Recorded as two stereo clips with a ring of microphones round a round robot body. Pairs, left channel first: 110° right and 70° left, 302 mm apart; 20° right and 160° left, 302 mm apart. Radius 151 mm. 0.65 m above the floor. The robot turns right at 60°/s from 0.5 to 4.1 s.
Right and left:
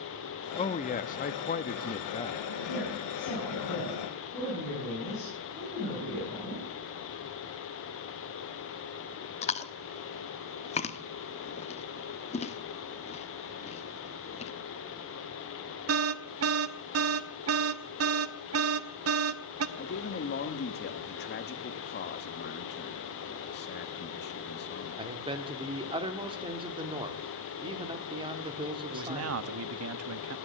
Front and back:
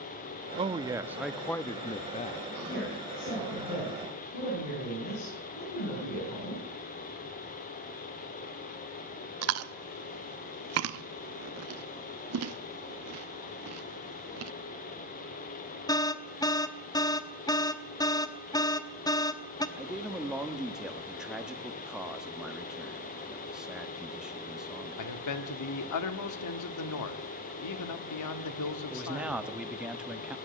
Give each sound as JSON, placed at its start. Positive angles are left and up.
{"t": 0.6, "sound": "a man speaking", "azimuth_deg": -160, "distance_m": 0.6}
{"t": 2.7, "sound": "a woman speaking", "azimuth_deg": -120, "distance_m": 7.0}
{"t": 9.4, "sound": "chewing", "azimuth_deg": 180, "distance_m": 0.8}
{"t": 15.9, "sound": "an alarm", "azimuth_deg": 50, "distance_m": 0.8}
{"t": 19.8, "sound": "a man speaking", "azimuth_deg": -115, "distance_m": 1.2}
{"t": 25.0, "sound": "a man speaking", "azimuth_deg": -5, "distance_m": 1.6}
{"t": 28.9, "sound": "a man speaking", "azimuth_deg": 70, "distance_m": 0.9}